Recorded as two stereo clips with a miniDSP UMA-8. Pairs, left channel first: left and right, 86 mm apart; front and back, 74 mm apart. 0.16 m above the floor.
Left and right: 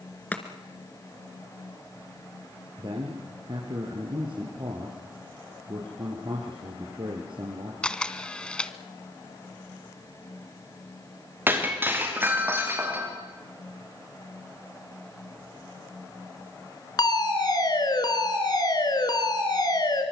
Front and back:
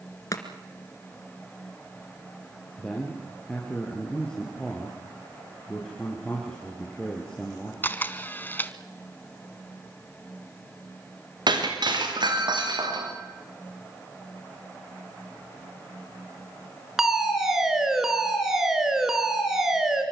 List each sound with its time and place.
0.3 s chopping: 20° left, 2.5 m
2.8 s a man speaking: 80° right, 4 m
7.8 s a camera shutter: 20° left, 1.0 m
11.5 s breaking glass: 160° right, 5.5 m
17.0 s a fire alarm: 100° left, 3 m